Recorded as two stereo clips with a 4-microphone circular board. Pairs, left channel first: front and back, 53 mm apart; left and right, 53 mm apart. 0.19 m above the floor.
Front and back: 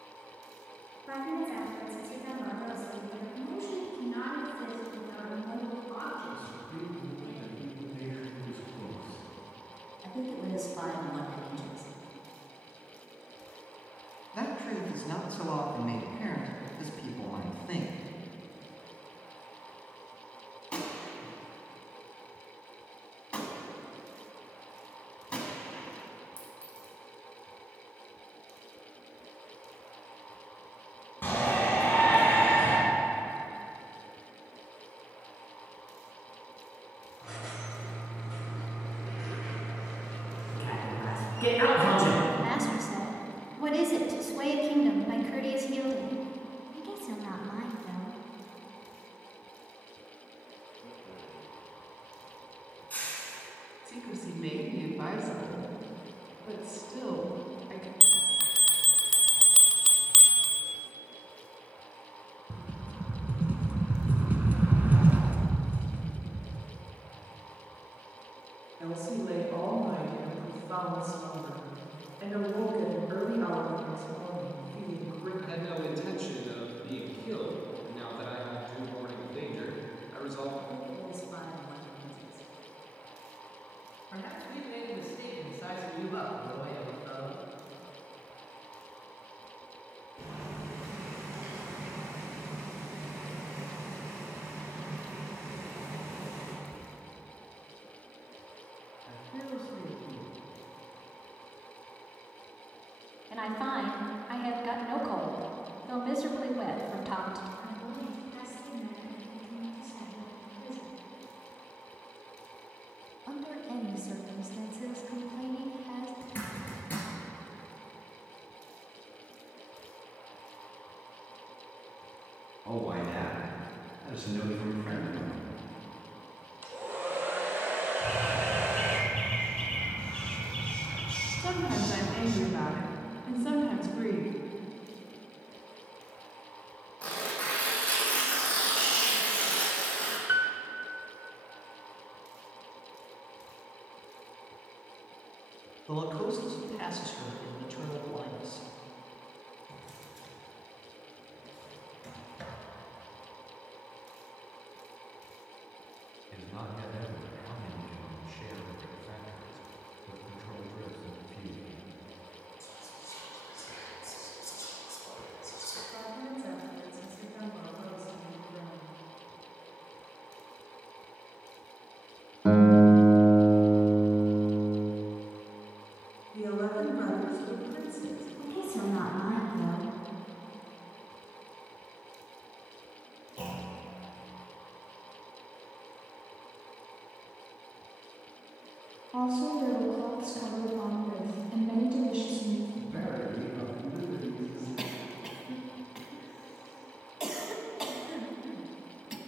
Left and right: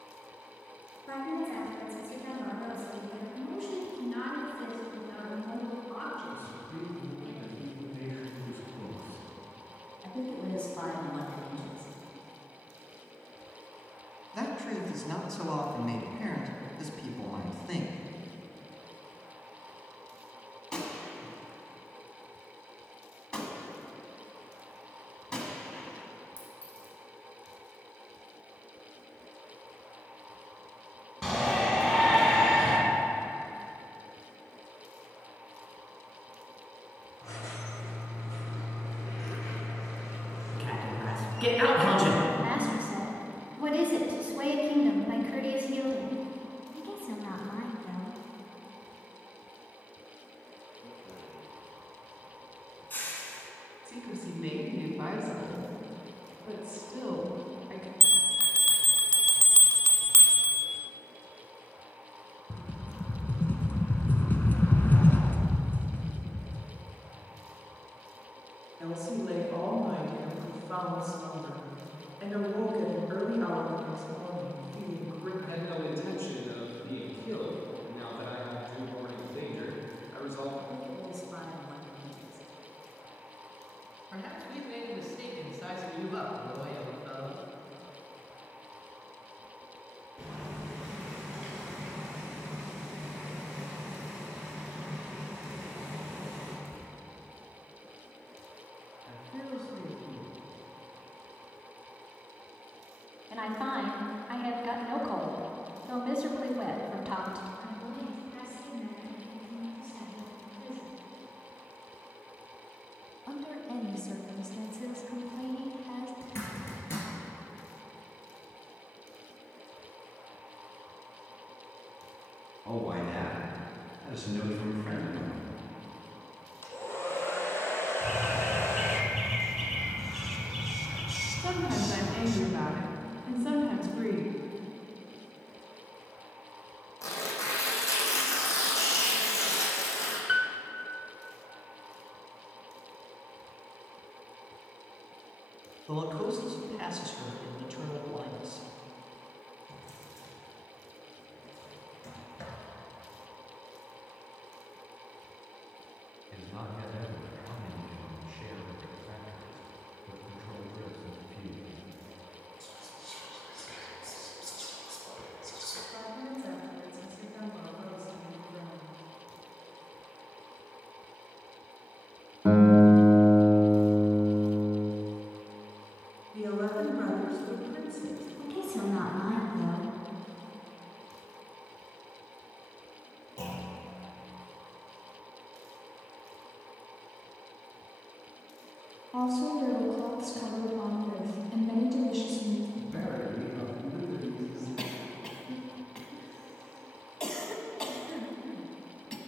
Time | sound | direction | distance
1.1 | a woman speaking | 120° left | 3 m
3.4 | a woman speaking | 10° left | 2.5 m
6.3 | a man speaking | 55° left | 1.9 m
10.0 | a woman speaking | 95° left | 1.7 m
14.3 | a man speaking | 15° left | 1.2 m
20.7 | a gunshot | 35° left | 1.2 m
26.4 | a clink | 140° left | 2.5 m
31.2 | a shout | 15° left | 2 m
37.2 | a squeak | 100° left | 2 m
40.5 | a man speaking | 5° left | 2 m
42.3 | a woman speaking | 95° right | 1.1 m
46.7 | a woman speaking | 90° left | 1.2 m
50.8 | a rattle | 50° left | 1.1 m
53.9 | a woman speaking | 120° right | 1.4 m
58.0 | a bell | 95° right | 1.1 m
62.5 | a rattle | 135° left | 0.6 m
68.8 | a woman speaking | 170° right | 2 m
75.4 | a man speaking | 80° left | 1.8 m
80.6 | a woman speaking | straight ahead | 2.0 m
84.1 | a man speaking | 5° left | 2 m
90.2 | boiling | 165° right | 2.5 m
96.7 | tearing paper | 135° left | 1.3 m
99.1 | a man speaking | 30° left | 1.0 m
103.3 | a woman speaking | 115° right | 1.1 m
107.6 | a woman speaking | 25° left | 2.5 m
113.3 | a woman speaking | 135° left | 1.0 m
116.2 | a zipper | 55° left | 2.5 m
122.7 | a man speaking | 175° right | 1.5 m
126.6 | a hair dryer | 130° left | 1.0 m
128.0 | a bird | 5° right | 1.0 m
131.4 | a woman speaking | 50° right | 1.0 m
137.0 | tearing paper | 65° left | 1.8 m
140.3 | a piano | 155° right | 0.6 m
145.9 | a man speaking | 40° right | 1.1 m
149.7 | a drawer | 100° left | 1.6 m
156.3 | a man speaking | 75° right | 1.3 m
162.6 | whispering | 15° left | 2.5 m
165.9 | a woman speaking | 150° right | 2.5 m
172.4 | a guitar | 130° right | 0.9 m
176.3 | a woman speaking | 15° left | 2 m
178.4 | a woman speaking | straight ahead | 1.6 m
183.4 | a clunk | 125° left | 2 m
189.1 | a woman speaking | 175° right | 1.3 m
192.8 | a man speaking | 170° left | 1.8 m
194.8 | a cough | 125° left | 1.1 m